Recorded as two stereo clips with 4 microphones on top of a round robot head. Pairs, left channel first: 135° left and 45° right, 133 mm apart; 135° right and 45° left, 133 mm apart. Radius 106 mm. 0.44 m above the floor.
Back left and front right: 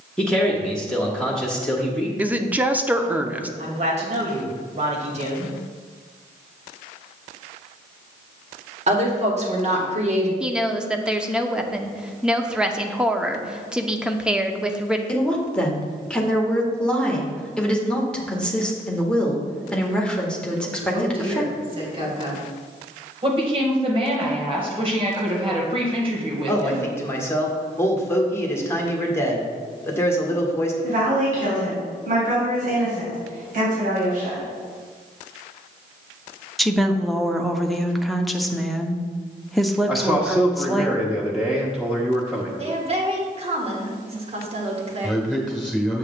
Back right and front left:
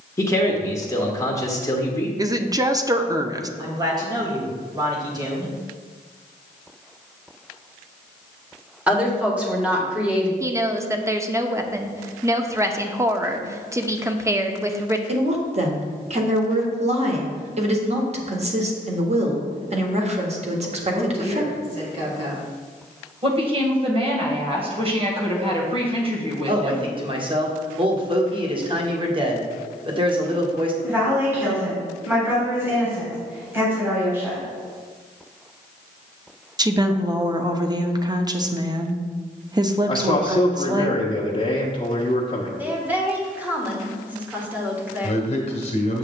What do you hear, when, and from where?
0.2 s a man speaking: 150° right, 1.3 m
2.2 s a woman speaking: 20° left, 0.8 m
3.6 s a man speaking: 15° right, 2 m
8.9 s a woman speaking: 35° right, 2 m
10.4 s a woman speaking: 25° left, 0.9 m
15.1 s a woman speaking: 55° left, 1.7 m
20.9 s a woman speaking: 5° left, 3.5 m
23.2 s a woman speaking: straight ahead, 2.5 m
26.5 s a man speaking: 70° left, 1.8 m
30.8 s a woman speaking: 25° right, 3 m
36.6 s a woman speaking: 45° left, 0.9 m
39.9 s a man speaking: 125° right, 1.0 m
42.6 s a woman speaking: 30° right, 1.9 m
45.0 s a man speaking: 140° right, 1.5 m